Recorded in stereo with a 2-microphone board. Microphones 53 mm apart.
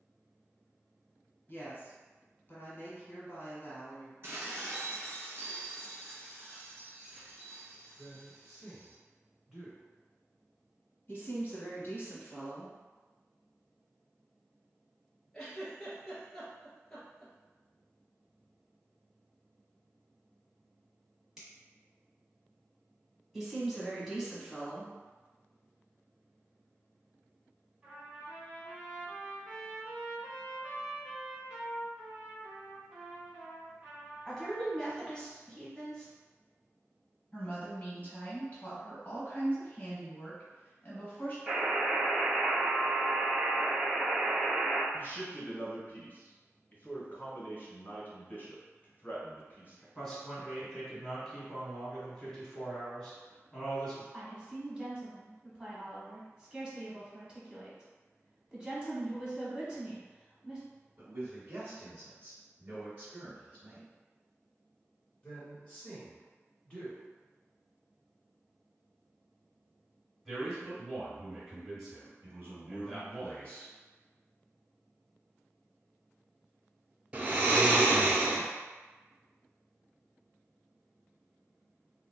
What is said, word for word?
Yes, but I make hereby allow you. Then sing. Do. He seems a very decent fellow. He seems a very decent fellow. Are there any Methodist heathens? Her mother, meantime, taught her all kinds of handiwork, and before she... He shifted another piece, a sort of combination knight and bishop, to threaten the peace. Consequently, they could not keep on longer than fifty-four hours. On all this... I have seen the gentleman, replied Oliver, scarcely able to articulate. The gentleman who was so good to me, Miss... But with the guest incense, no experiment is made. Then sing. Do. There is but one who may convince him. It was a worthy that place.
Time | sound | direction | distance
1.5 | a woman speaking | 40° left (ahead or behind) | 1.3 m
4.2 | dishes clattering | 50° right (ahead or behind) | 1.6 m
8.0 | a man speaking | 5° left (ahead or behind) | 2.0 m
11.1 | a woman speaking | 35° left (ahead or behind) | 1.1 m
15.3 | a giggle | 10° left (ahead or behind) | 1.2 m
21.4 | a finger snap | 5° right (ahead or behind) | 1.2 m
23.3 | a woman speaking | 5° right (ahead or behind) | 1.1 m
27.8 | a trumpet | 15° right (ahead or behind) | 1.8 m
34.2 | a woman speaking | 15° left (ahead or behind) | 1.0 m
37.3 | a woman speaking | 30° left (ahead or behind) | 1.7 m
41.5 | a buzzer | 20° right (ahead or behind) | 1.0 m
44.9 | a man speaking | 35° left (ahead or behind) | 1.6 m
50.0 | a man speaking | 5° left (ahead or behind) | 1.9 m
54.1 | a woman speaking | 20° right (ahead or behind) | 1.1 m
61.0 | a man speaking | 30° right (ahead or behind) | 1.6 m
65.2 | a man speaking | 25° left (ahead or behind) | 1.3 m
70.2 | a man speaking | 5° right (ahead or behind) | 2.0 m
72.2 | a man speaking | 35° right (ahead or behind) | 1.9 m
77.1 | snoring | 25° right (ahead or behind) | 0.5 m